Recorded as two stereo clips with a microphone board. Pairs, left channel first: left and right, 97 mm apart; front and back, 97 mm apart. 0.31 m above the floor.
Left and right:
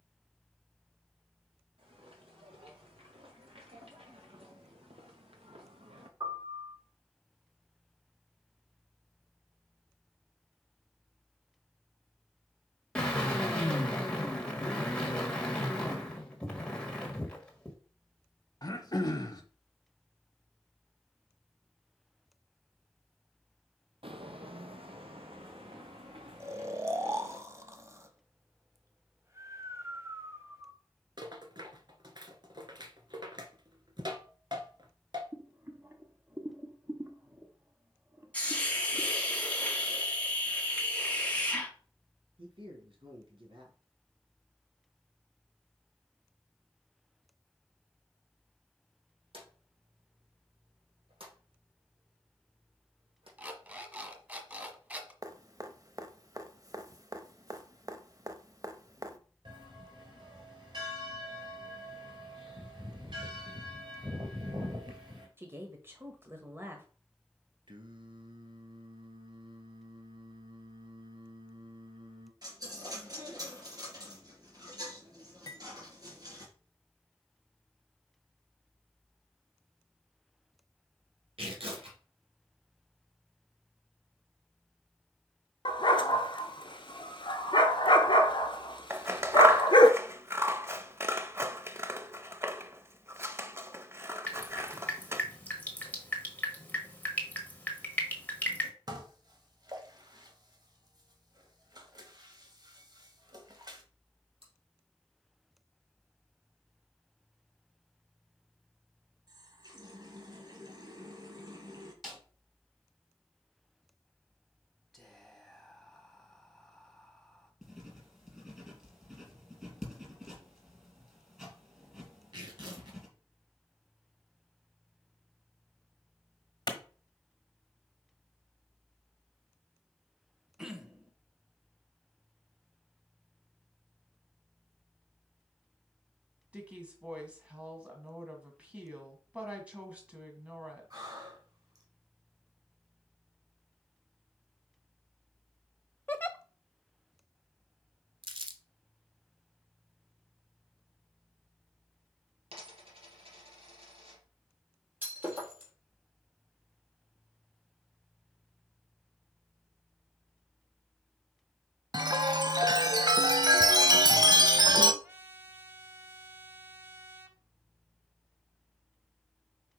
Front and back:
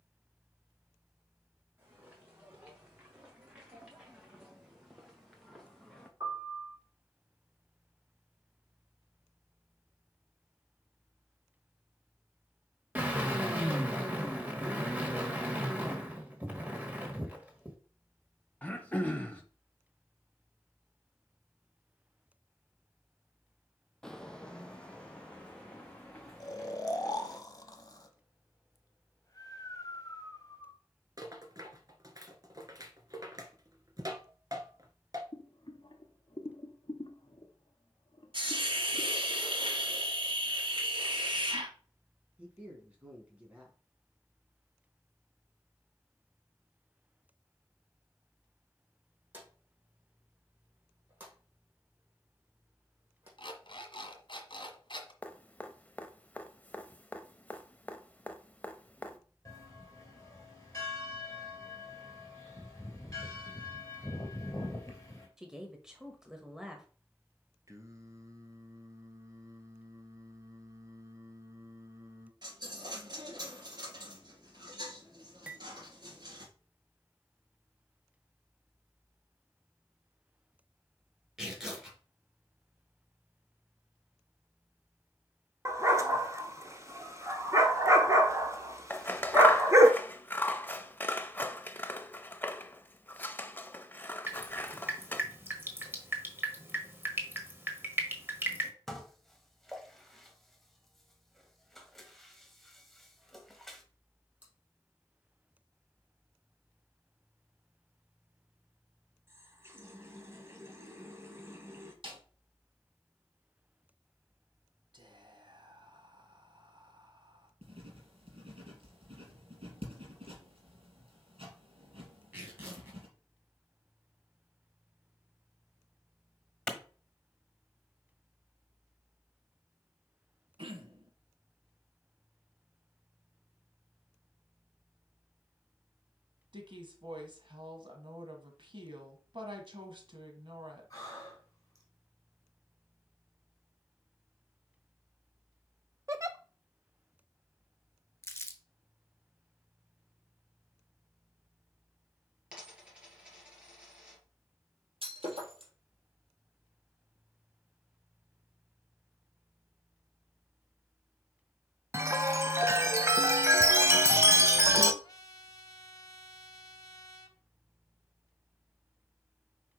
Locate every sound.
1.8 s footsteps: 110° right, 4 m; by 6.1 s 85° right, 1.8 m
6.2 s a piano: 135° right, 3.5 m
12.9 s a drill: 150° left, 1.5 m
18.6 s throat clearing: 70° left, 0.9 m
24.0 s footsteps: 85° right, 0.7 m; by 27.4 s 75° right, 2.5 m
26.4 s snoring: 40° right, 0.7 m
31.2 s a rattle: 130° right, 1.2 m
35.3 s boiling: 30° right, 0.8 m
38.3 s a hiss: 160° left, 1.4 m
42.4 s a man speaking: 105° right, 2.5 m
49.3 s a drawer: 110° right, 4 m
53.4 s an alarm clock: 25° right, 1.4 m
55.2 s dripping: 65° right, 0.7 m
59.5 s a bell: 55° right, 2.5 m
65.4 s a woman speaking: 105° right, 1.0 m
67.7 s singing: 125° right, 1.1 m
72.4 s a dropped coin: 140° right, 3 m
75.5 s cutlery clinking: 110° left, 0.8 m
81.4 s tearing paper: 100° right, 3 m
85.7 s a dog barking: 120° left, 1.2 m
88.9 s scissors: 50° right, 0.5 m
94.3 s dripping: 140° left, 1.3 m
98.9 s dishes clattering: 85° right, 1.2 m
104.4 s chewing: 105° right, 3.5 m
109.3 s a running tap: 125° right, 1.4 m
112.0 s a snare drum: straight behind, 3 m
114.9 s whispering: 175° left, 1.7 m
117.6 s writing: 175° right, 3.5 m
122.3 s tearing paper: 115° right, 2.5 m
126.7 s a clap: 80° left, 1.4 m
130.6 s throat clearing: 175° right, 0.9 m
136.5 s a woman speaking: 165° right, 1.8 m
140.9 s breathing: 50° right, 3 m
146.1 s a giggle: 150° left, 0.6 m
148.2 s crumpling: 60° right, 1.0 m
152.5 s a dropped coin: 100° right, 2.5 m
155.0 s breaking glass: 165° right, 3.5 m
161.9 s a chime: 125° right, 0.5 m
165.0 s a trumpet: 35° right, 0.8 m